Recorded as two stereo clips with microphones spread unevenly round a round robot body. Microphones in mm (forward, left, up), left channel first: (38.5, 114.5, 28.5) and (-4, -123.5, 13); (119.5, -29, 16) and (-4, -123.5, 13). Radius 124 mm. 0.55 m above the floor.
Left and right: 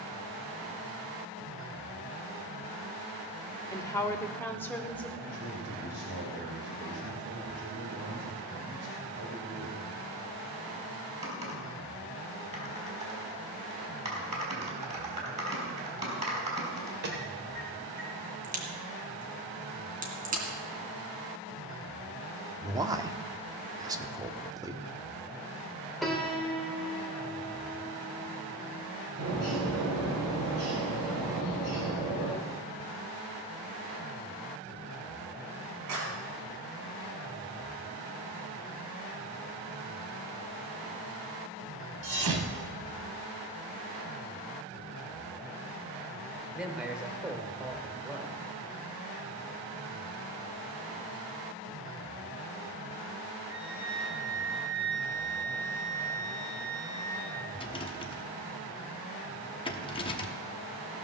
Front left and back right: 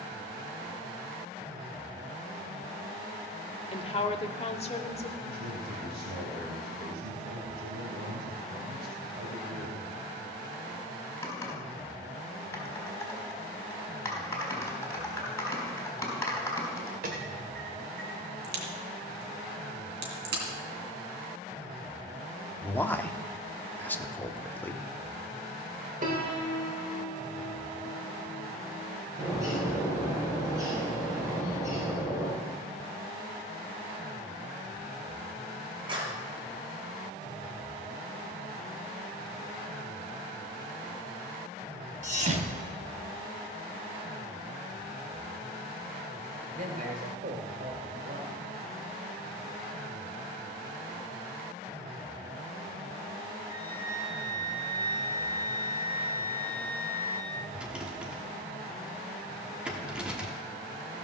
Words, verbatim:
Empower the Crown servants of Should we install air filtration for the turbines and pumps? How do we do it? Why? Asked Nicole quickly. Vampires are full of vulgar blood.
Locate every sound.
3.7 s a woman speaking: 5° left, 1.1 m; by 5.1 s 5° right, 1.6 m
5.2 s a man speaking: 140° right, 2 m
11.2 s typing on a keyboard: 35° right, 4 m
17.0 s an alarm: 140° right, 3 m
18.4 s a crack: 160° right, 2.5 m
22.6 s a man speaking: 35° right, 1.1 m
26.0 s a piano: 170° left, 1.2 m
29.2 s a bird: 75° right, 6 m
35.9 s a clap: 85° right, 3.5 m
42.0 s a thud: 100° right, 1.5 m
46.5 s a man speaking: 175° left, 1.6 m
53.5 s a flute: 75° right, 5.5 m
57.5 s a rattle: 140° left, 0.9 m